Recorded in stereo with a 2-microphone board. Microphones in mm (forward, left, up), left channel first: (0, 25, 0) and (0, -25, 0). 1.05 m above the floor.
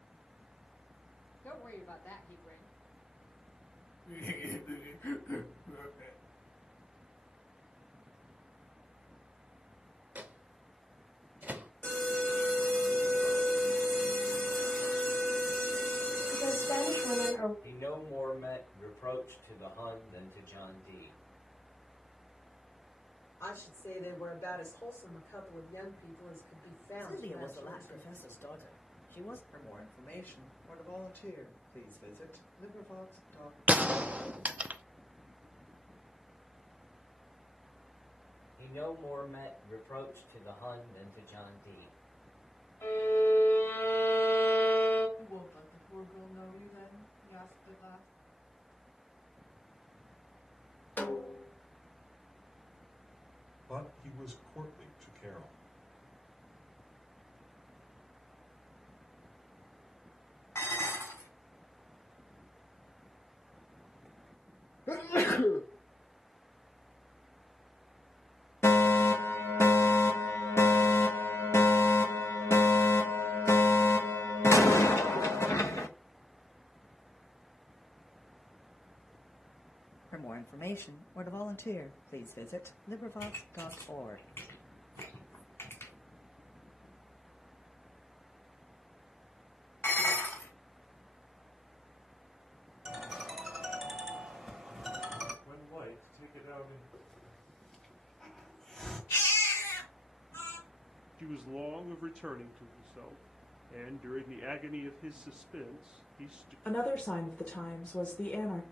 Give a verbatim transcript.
Don't worry about that, Hebron. The Spanish women are... He no more met reproach to the Hun than to John Dee. I should say they were about as wholesome a couple of young people as could be found. Cynthia was the last professor's daughter. She was... For more information or to volunteer, please visit LibriVox dot com. He no more met reproach to the Hun than to John Dee. Well, but the poor girl know you then? He asked at last. But he was courtly to Carol. For more information or to volunteer, please visit LibriVox dot org. When light, take it out in... He was long of returning to himself, and during the agony of his suspense, he st- Another sign of the times was the anarchy.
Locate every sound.
1.4 s a woman speaking: 45° left (ahead or behind), 2.0 m
4.1 s laughter: 50° left (ahead or behind), 1.4 m
10.2 s a microwave: 35° right (ahead or behind), 0.7 m
11.8 s an alarm: 60° left (ahead or behind), 2.5 m
16.3 s a woman speaking: 75° left (ahead or behind), 4 m
17.6 s a man speaking: 80° left, 4.5 m
23.4 s a woman speaking: 80° left, 5 m
27.0 s a man speaking: 45° left (ahead or behind), 1.0 m
29.5 s a woman speaking: 45° left (ahead or behind), 2 m
33.7 s a gunshot: 30° right (ahead or behind), 0.5 m
38.6 s a man speaking: 80° left, 4.5 m
42.8 s a violin: 55° left (ahead or behind), 1.7 m
45.2 s a woman speaking: 75° left (ahead or behind), 4.5 m
51.0 s a snare drum: 40° left (ahead or behind), 0.8 m
53.7 s a man speaking: centre (ahead or behind), 1.7 m
60.5 s dishes clattering: 75° left (ahead or behind), 4 m
64.9 s a sneeze: 55° left (ahead or behind), 0.6 m
68.6 s a fire alarm: 65° left (ahead or behind), 4.5 m
74.5 s a door slam: 80° left, 0.7 m
80.1 s a woman speaking: 60° left (ahead or behind), 0.7 m
83.2 s a pop: 65° left (ahead or behind), 2.5 m
89.8 s dishes clattering: 65° left (ahead or behind), 1.8 m
92.8 s a ringtone: 5° right (ahead or behind), 1.9 m
95.5 s a man speaking: 70° left (ahead or behind), 4 m
96.9 s a hiss: 15° left (ahead or behind), 1.6 m
99.1 s a baby crying: 80° left, 3.5 m
101.2 s a man speaking: 20° right (ahead or behind), 0.8 m
106.7 s a woman speaking: 30° left (ahead or behind), 1.0 m